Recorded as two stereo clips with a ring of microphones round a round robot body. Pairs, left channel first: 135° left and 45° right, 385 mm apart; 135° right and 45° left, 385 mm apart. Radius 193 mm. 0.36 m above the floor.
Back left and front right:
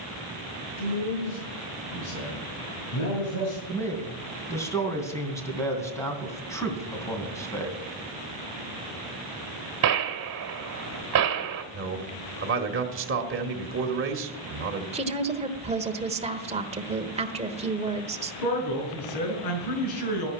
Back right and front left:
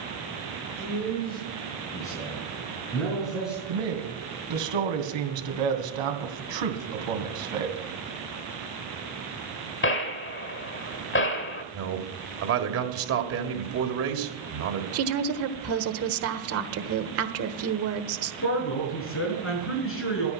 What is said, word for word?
Please, he said, manifest me. The story seems to bear the stamp of truth upon its face. No, I've either got to stop Andy before the race, or not a... She turns with her proposal to a staff doctor who, after a few words... Fargo, he said, I'm pretty sure you'll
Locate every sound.
0.8 s a man speaking: 150° left, 6 m; by 3.6 s 130° left, 5.5 m
3.7 s a man speaking: 50° left, 2.5 m
9.8 s a gunshot: 85° right, 1.5 m
11.7 s a man speaking: straight ahead, 2 m
14.9 s a woman speaking: 20° left, 1.2 m
18.4 s a man speaking: 165° left, 5 m